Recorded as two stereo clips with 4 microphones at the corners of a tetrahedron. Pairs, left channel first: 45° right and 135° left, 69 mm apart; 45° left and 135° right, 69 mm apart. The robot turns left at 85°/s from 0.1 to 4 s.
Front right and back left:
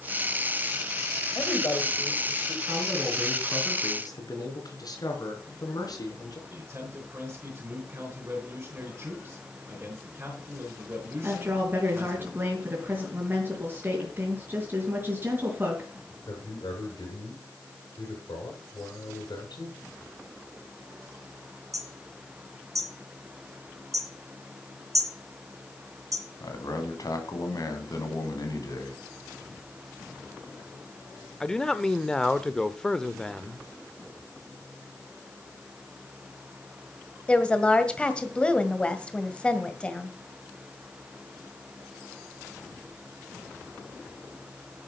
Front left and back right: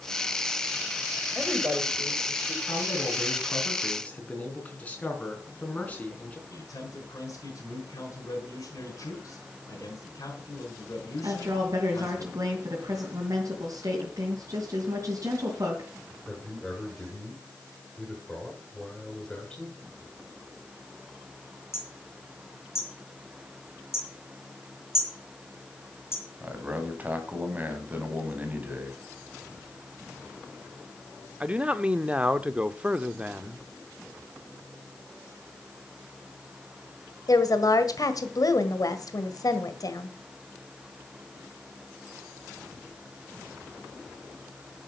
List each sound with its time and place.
1.4 s a woman speaking: 50° right, 2.0 m; by 2.6 s 155° right, 2.0 m
2.7 s a man speaking: 90° left, 4 m; by 6.4 s 25° right, 4 m
6.5 s a man speaking: 80° left, 5 m
11.2 s a woman speaking: 165° right, 3.5 m
16.3 s a man speaking: 35° right, 7 m
21.7 s hammering: 100° left, 3 m
26.4 s a man speaking: 70° right, 2.5 m
31.4 s a man speaking: 110° right, 0.8 m
37.3 s a woman speaking: 30° left, 1.7 m